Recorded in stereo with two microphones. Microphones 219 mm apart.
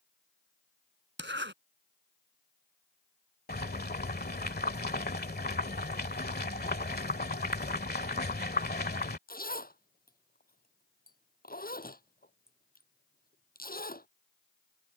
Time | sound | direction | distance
1.2 | a zipper | 55° right (ahead or behind) | ?
3.5 | boiling | 45° left (ahead or behind) | ?
9.3 | a zipper | 40° left (ahead or behind) | ?